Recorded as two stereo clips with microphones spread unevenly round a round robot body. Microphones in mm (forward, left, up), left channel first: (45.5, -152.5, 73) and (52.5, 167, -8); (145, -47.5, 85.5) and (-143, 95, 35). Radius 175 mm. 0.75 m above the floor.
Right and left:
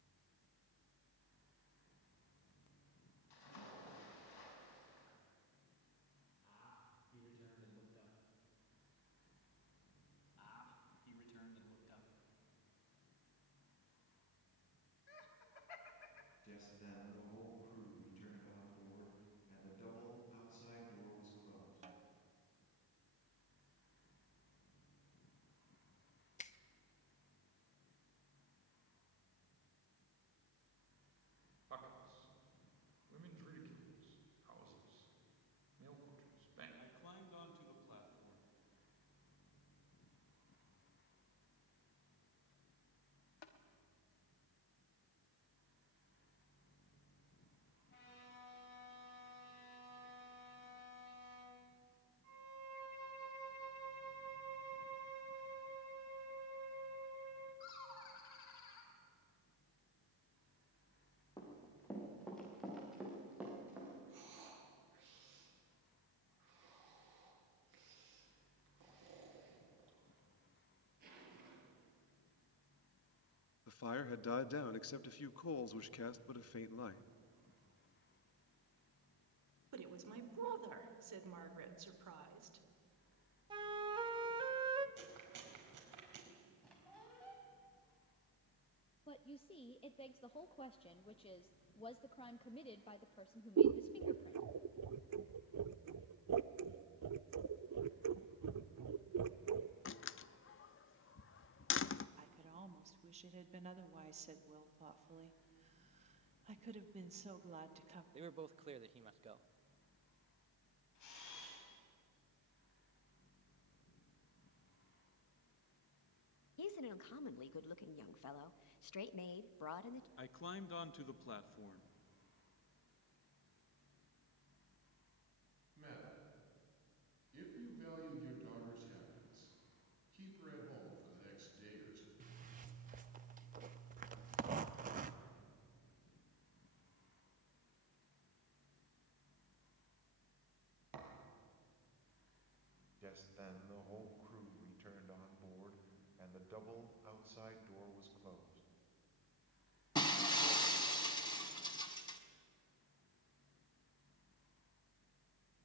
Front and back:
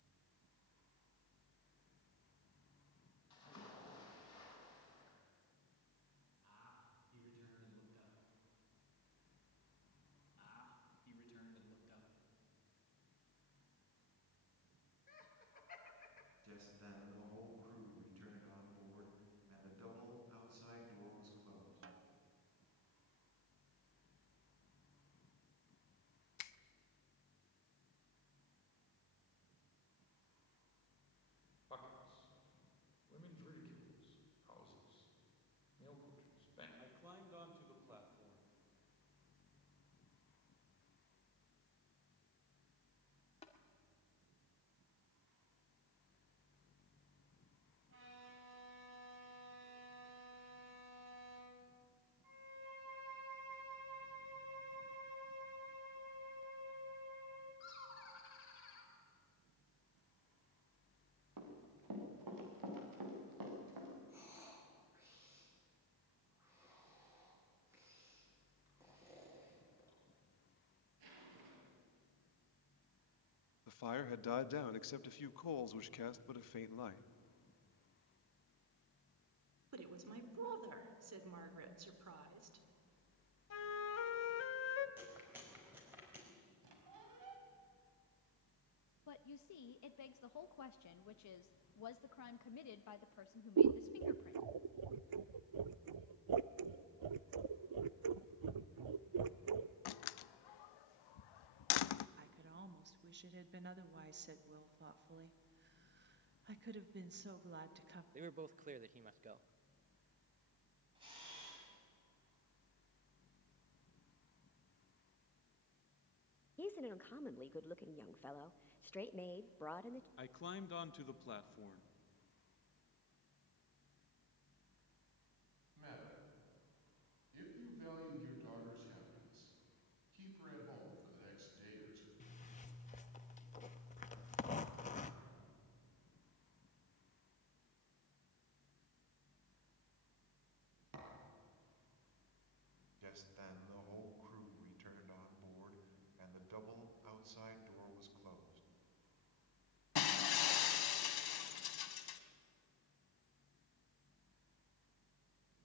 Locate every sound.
3.3 s a splash: 100° right, 7 m
6.4 s a man speaking: 170° right, 4 m
10.4 s a man speaking: 90° right, 4.5 m
15.1 s laughter: 90° right, 2 m
16.4 s a man speaking: 160° right, 8 m
21.8 s a snare drum: 140° left, 1.6 m
26.4 s a finger snap: 15° right, 0.8 m
31.7 s a man speaking: 50° left, 4.5 m
36.8 s a man speaking: 125° right, 3.5 m
43.4 s tapping: 100° right, 1.8 m
47.9 s a violin: 155° right, 5 m
52.2 s a violin: 135° left, 9.5 m
57.6 s laughter: 80° right, 5 m
61.4 s running footsteps: 170° right, 4.5 m; by 64.0 s 175° left, 7.5 m
64.1 s breathing: 75° left, 8.5 m
71.0 s a zipper: 155° left, 6 m
73.7 s a man speaking: 45° right, 0.9 m
79.7 s a woman speaking: 120° left, 2 m
83.5 s a flute: 5° left, 0.8 m
85.0 s chewing: 70° left, 4.5 m
86.6 s a squeak: straight behind, 4.5 m
89.1 s a woman speaking: 10° right, 0.8 m
93.6 s scissors: 135° left, 0.7 m
99.8 s a door slam: 35° right, 0.6 m
102.2 s a woman speaking: 130° left, 1.4 m
108.1 s a man speaking: 120° left, 0.6 m
111.0 s a camera shutter: 130° right, 6.5 m
116.6 s a woman speaking: 115° right, 0.7 m
120.2 s a man speaking: 55° right, 0.8 m
125.8 s a man speaking: 150° left, 7 m
132.2 s a zipper: 45° left, 1.1 m
140.9 s a thud: 110° left, 4 m
143.0 s a man speaking: 170° left, 2.5 m
149.9 s breaking glass: 20° right, 1.8 m